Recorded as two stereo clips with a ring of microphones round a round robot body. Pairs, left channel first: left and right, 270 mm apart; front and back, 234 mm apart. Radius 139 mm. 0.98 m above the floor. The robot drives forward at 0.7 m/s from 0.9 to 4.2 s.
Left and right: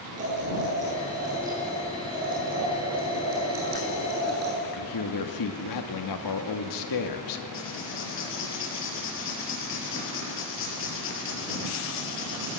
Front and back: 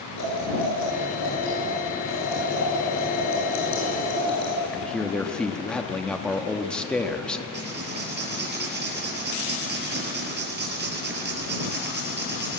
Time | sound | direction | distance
0.2 | boiling | 25° right | 8.5 m
4.6 | a man speaking | 85° left | 1.3 m
7.5 | writing | 135° left | 5 m